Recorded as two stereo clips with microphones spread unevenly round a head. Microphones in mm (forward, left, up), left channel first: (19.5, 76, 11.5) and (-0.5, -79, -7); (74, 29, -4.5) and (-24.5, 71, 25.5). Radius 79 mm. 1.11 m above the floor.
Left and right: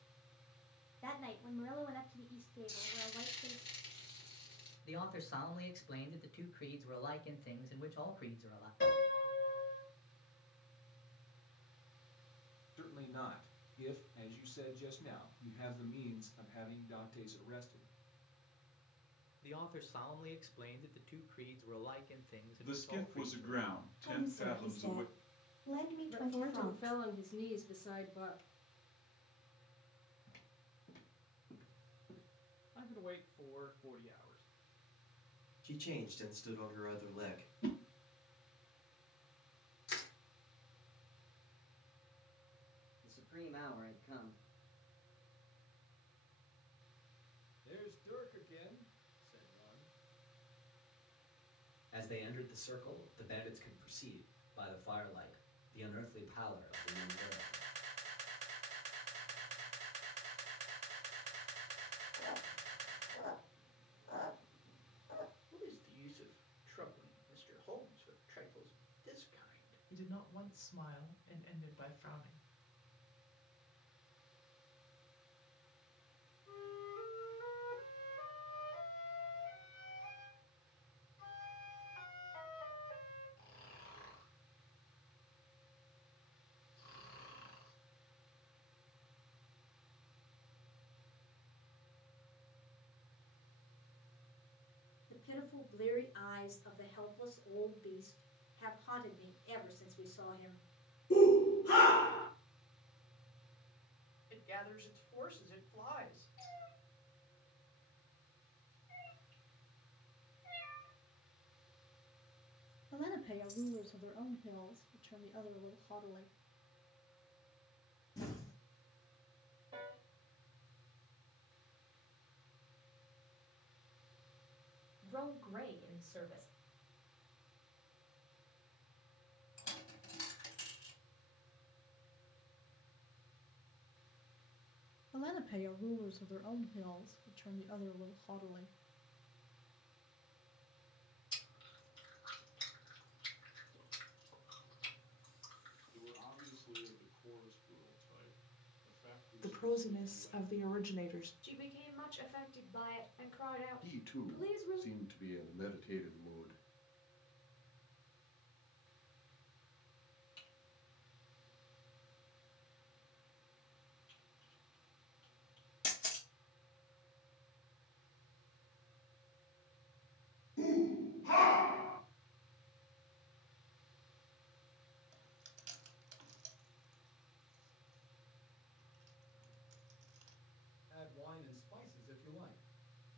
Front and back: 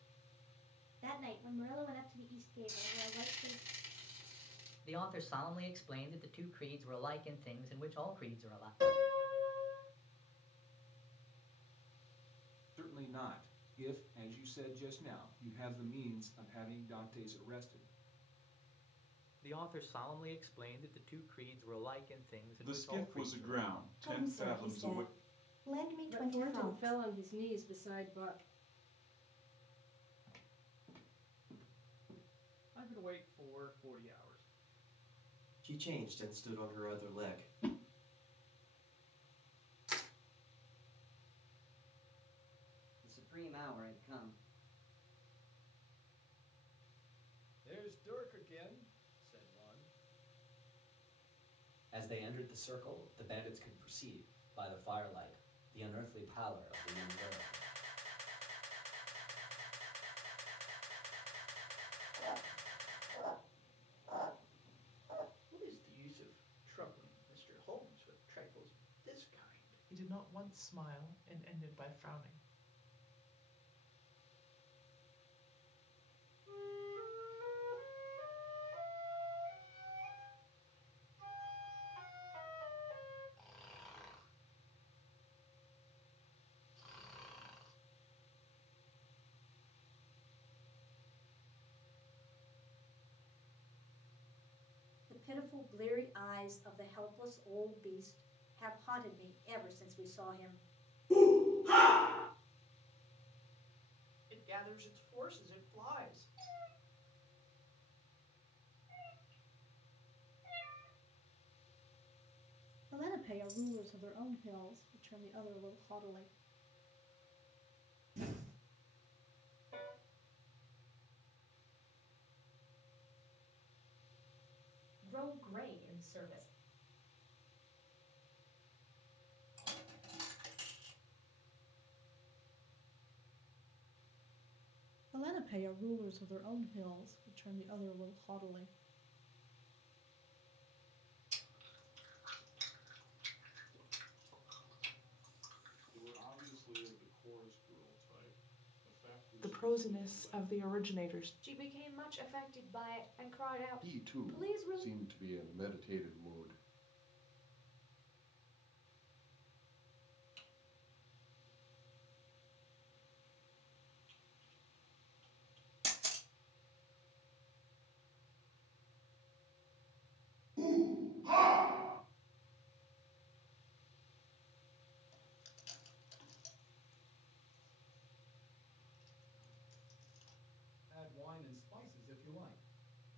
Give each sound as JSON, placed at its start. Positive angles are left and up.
{"t": 1.0, "sound": "a woman speaking", "azimuth_deg": 160, "distance_m": 0.9}
{"t": 2.7, "sound": "frying", "azimuth_deg": 95, "distance_m": 1.7}
{"t": 4.8, "sound": "a man speaking", "azimuth_deg": 55, "distance_m": 1.2}
{"t": 8.8, "sound": "a piano", "azimuth_deg": 115, "distance_m": 2.5}
{"t": 12.8, "sound": "a man speaking", "azimuth_deg": 85, "distance_m": 1.3}
{"t": 19.4, "sound": "a man speaking", "azimuth_deg": 40, "distance_m": 0.8}
{"t": 22.6, "sound": "a man speaking", "azimuth_deg": 100, "distance_m": 1.1}
{"t": 24.0, "sound": "a woman speaking", "azimuth_deg": 75, "distance_m": 1.6}
{"t": 26.1, "sound": "a woman speaking", "azimuth_deg": 150, "distance_m": 1.3}
{"t": 30.3, "sound": "footsteps", "azimuth_deg": 75, "distance_m": 2.5}
{"t": 32.8, "sound": "a man speaking", "azimuth_deg": 145, "distance_m": 0.8}
{"t": 35.6, "sound": "a man speaking", "azimuth_deg": 120, "distance_m": 1.9}
{"t": 37.6, "sound": "a whoosh", "azimuth_deg": 50, "distance_m": 1.0}
{"t": 39.9, "sound": "crushing", "azimuth_deg": 70, "distance_m": 1.3}
{"t": 43.0, "sound": "a man speaking", "azimuth_deg": 125, "distance_m": 1.3}
{"t": 47.6, "sound": "a man speaking", "azimuth_deg": 55, "distance_m": 1.3}
{"t": 51.9, "sound": "a man speaking", "azimuth_deg": 120, "distance_m": 3.0}
{"t": 56.7, "sound": "a camera shutter", "azimuth_deg": -145, "distance_m": 0.9}
{"t": 62.2, "sound": "a squeak", "azimuth_deg": 120, "distance_m": 2.5}
{"t": 65.5, "sound": "a man speaking", "azimuth_deg": 160, "distance_m": 2.5}
{"t": 69.9, "sound": "a woman speaking", "azimuth_deg": 70, "distance_m": 1.6}
{"t": 76.5, "sound": "a flute", "azimuth_deg": 145, "distance_m": 2.0}
{"t": 83.4, "sound": "snoring", "azimuth_deg": 55, "distance_m": 1.4}
{"t": 95.1, "sound": "a woman speaking", "azimuth_deg": 90, "distance_m": 2.0}
{"t": 101.1, "sound": "a shout", "azimuth_deg": 60, "distance_m": 2.0}
{"t": 104.3, "sound": "a woman speaking", "azimuth_deg": 125, "distance_m": 3.0}
{"t": 106.4, "sound": "a cat meowing", "azimuth_deg": 115, "distance_m": 3.0}
{"t": 112.9, "sound": "a woman speaking", "azimuth_deg": 145, "distance_m": 0.9}
{"t": 118.2, "sound": "an explosion", "azimuth_deg": 155, "distance_m": 0.9}
{"t": 119.7, "sound": "a piano", "azimuth_deg": -160, "distance_m": 1.1}
{"t": 125.0, "sound": "a woman speaking", "azimuth_deg": 175, "distance_m": 2.5}
{"t": 129.6, "sound": "a dropped coin", "azimuth_deg": 125, "distance_m": 3.5}
{"t": 135.1, "sound": "a woman speaking", "azimuth_deg": 140, "distance_m": 0.6}
{"t": 141.3, "sound": "chewing", "azimuth_deg": 145, "distance_m": 2.0}
{"t": 145.9, "sound": "a man speaking", "azimuth_deg": 145, "distance_m": 2.5}
{"t": 149.4, "sound": "a woman speaking", "azimuth_deg": 45, "distance_m": 0.8}
{"t": 151.4, "sound": "a woman speaking", "azimuth_deg": 65, "distance_m": 1.3}
{"t": 153.8, "sound": "a man speaking", "azimuth_deg": 105, "distance_m": 1.1}
{"t": 160.4, "sound": "typing on a keyboard", "azimuth_deg": 150, "distance_m": 1.7}
{"t": 165.8, "sound": "a camera shutter", "azimuth_deg": 130, "distance_m": 1.4}
{"t": 170.6, "sound": "a shout", "azimuth_deg": 105, "distance_m": 1.0}
{"t": 175.1, "sound": "chewing", "azimuth_deg": -55, "distance_m": 0.8}
{"t": 180.9, "sound": "a man speaking", "azimuth_deg": 155, "distance_m": 2.5}